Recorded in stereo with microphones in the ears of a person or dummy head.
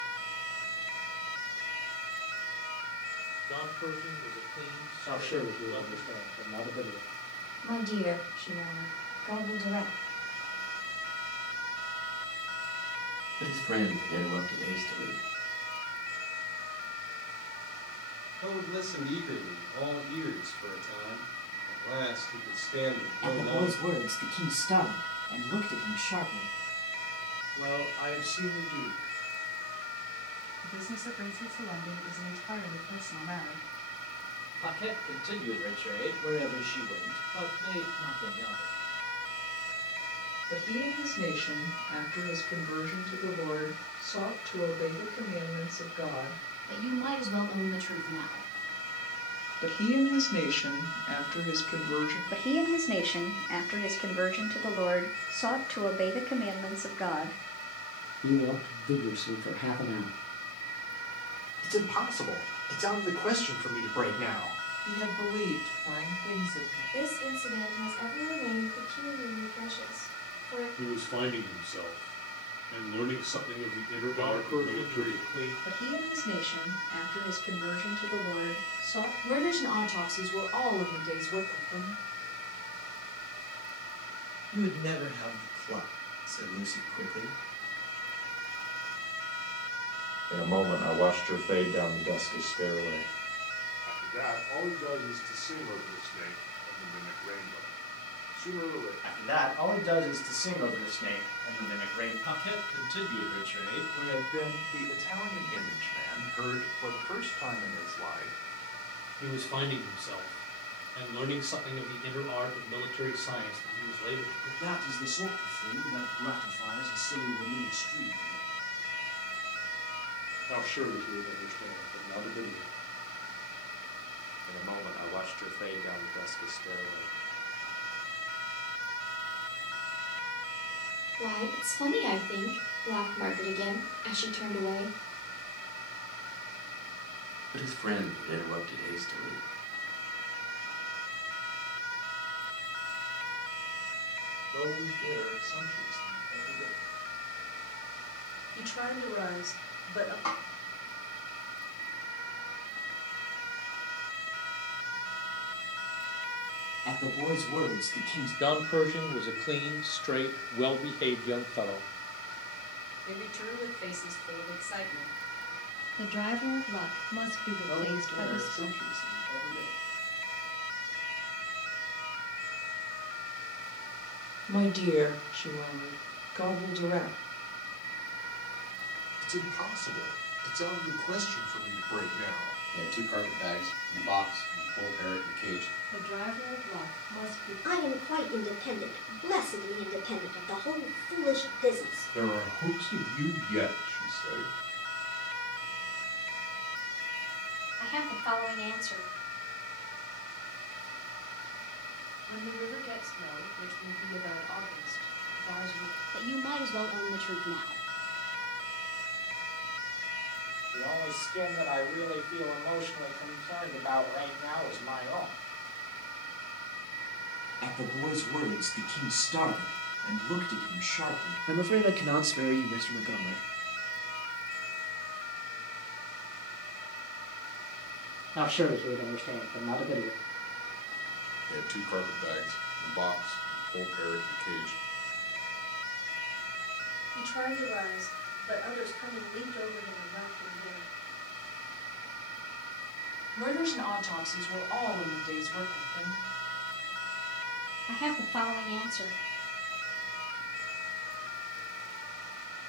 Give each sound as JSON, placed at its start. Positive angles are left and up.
{"t": 3.5, "sound": "a man speaking", "side_deg": 30, "distance_m": 0.7}
{"t": 5.0, "sound": "a man speaking", "side_deg": 30, "distance_m": 1.3}
{"t": 7.6, "sound": "a woman speaking", "side_deg": 25, "distance_m": 1.4}
{"t": 13.4, "sound": "a man speaking", "side_deg": -45, "distance_m": 1.0}
{"t": 18.4, "sound": "a man speaking", "side_deg": -70, "distance_m": 1.0}
{"t": 23.2, "sound": "a man speaking", "side_deg": -25, "distance_m": 1.0}
{"t": 27.6, "sound": "a man speaking", "side_deg": 50, "distance_m": 1.2}
{"t": 30.6, "sound": "a woman speaking", "side_deg": 5, "distance_m": 1.1}
{"t": 34.6, "sound": "a man speaking", "side_deg": 30, "distance_m": 0.9}
{"t": 40.5, "sound": "a woman speaking", "side_deg": 55, "distance_m": 1.4}
{"t": 46.7, "sound": "a woman speaking", "side_deg": -80, "distance_m": 0.9}
{"t": 49.6, "sound": "a woman speaking", "side_deg": 45, "distance_m": 0.8}
{"t": 52.3, "sound": "a woman speaking", "side_deg": 5, "distance_m": 0.6}
{"t": 58.2, "sound": "a man speaking", "side_deg": 80, "distance_m": 0.5}
{"t": 61.6, "sound": "a man speaking", "side_deg": 5, "distance_m": 0.9}
{"t": 64.8, "sound": "a woman speaking", "side_deg": 25, "distance_m": 1.4}
{"t": 66.9, "sound": "a woman speaking", "side_deg": 35, "distance_m": 2.5}
{"t": 70.8, "sound": "a man speaking", "side_deg": 45, "distance_m": 1.7}
{"t": 74.2, "sound": "a man speaking", "side_deg": 20, "distance_m": 1.6}
{"t": 75.6, "sound": "a woman speaking", "side_deg": 55, "distance_m": 1.8}
{"t": 79.2, "sound": "a woman speaking", "side_deg": 50, "distance_m": 1.6}
{"t": 84.5, "sound": "a man speaking", "side_deg": -45, "distance_m": 0.9}
{"t": 90.3, "sound": "a man speaking", "side_deg": -35, "distance_m": 0.8}
{"t": 93.9, "sound": "a man speaking", "side_deg": 55, "distance_m": 2.5}
{"t": 99.0, "sound": "a man speaking", "side_deg": 65, "distance_m": 1.4}
{"t": 102.2, "sound": "a man speaking", "side_deg": 75, "distance_m": 1.2}
{"t": 104.3, "sound": "a man speaking", "side_deg": 5, "distance_m": 0.8}
{"t": 109.2, "sound": "a man speaking", "side_deg": 20, "distance_m": 1.7}
{"t": 114.6, "sound": "a man speaking", "side_deg": 25, "distance_m": 1.4}
{"t": 120.5, "sound": "a man speaking", "side_deg": 55, "distance_m": 0.8}
{"t": 124.5, "sound": "a man speaking", "side_deg": 80, "distance_m": 0.7}
{"t": 131.2, "sound": "a woman speaking", "side_deg": 30, "distance_m": 2.0}
{"t": 137.5, "sound": "a man speaking", "side_deg": -85, "distance_m": 0.9}
{"t": 144.5, "sound": "a man speaking", "side_deg": -55, "distance_m": 0.7}
{"t": 148.6, "sound": "a woman speaking", "side_deg": 55, "distance_m": 1.5}
{"t": 150.2, "sound": "a snare drum", "side_deg": 35, "distance_m": 1.5}
{"t": 156.8, "sound": "a man speaking", "side_deg": 25, "distance_m": 1.5}
{"t": 158.4, "sound": "a man speaking", "side_deg": 25, "distance_m": 0.5}
{"t": 163.1, "sound": "a woman speaking", "side_deg": 25, "distance_m": 1.5}
{"t": 166.0, "sound": "a woman speaking", "side_deg": 40, "distance_m": 0.7}
{"t": 167.7, "sound": "a man speaking", "side_deg": 60, "distance_m": 0.8}
{"t": 174.5, "sound": "a woman speaking", "side_deg": 35, "distance_m": 0.8}
{"t": 179.2, "sound": "a man speaking", "side_deg": -70, "distance_m": 0.9}
{"t": 182.7, "sound": "a man speaking", "side_deg": 55, "distance_m": 2.5}
{"t": 185.9, "sound": "a woman speaking", "side_deg": 20, "distance_m": 2.0}
{"t": 187.6, "sound": "a woman speaking", "side_deg": 50, "distance_m": 2.0}
{"t": 192.1, "sound": "a man speaking", "side_deg": -5, "distance_m": 1.0}
{"t": 197.8, "sound": "a woman speaking", "side_deg": 45, "distance_m": 2.5}
{"t": 202.3, "sound": "a woman speaking", "side_deg": 45, "distance_m": 1.3}
{"t": 206.1, "sound": "a woman speaking", "side_deg": -30, "distance_m": 0.6}
{"t": 210.7, "sound": "a man speaking", "side_deg": 35, "distance_m": 2.0}
{"t": 217.6, "sound": "a man speaking", "side_deg": 10, "distance_m": 1.9}
{"t": 221.5, "sound": "a man speaking", "side_deg": -50, "distance_m": 0.5}
{"t": 228.3, "sound": "a man speaking", "side_deg": -5, "distance_m": 1.3}
{"t": 231.5, "sound": "a man speaking", "side_deg": 70, "distance_m": 0.7}
{"t": 237.2, "sound": "a woman speaking", "side_deg": 45, "distance_m": 2.5}
{"t": 243.3, "sound": "a woman speaking", "side_deg": 30, "distance_m": 2.5}
{"t": 247.9, "sound": "a woman speaking", "side_deg": 5, "distance_m": 0.6}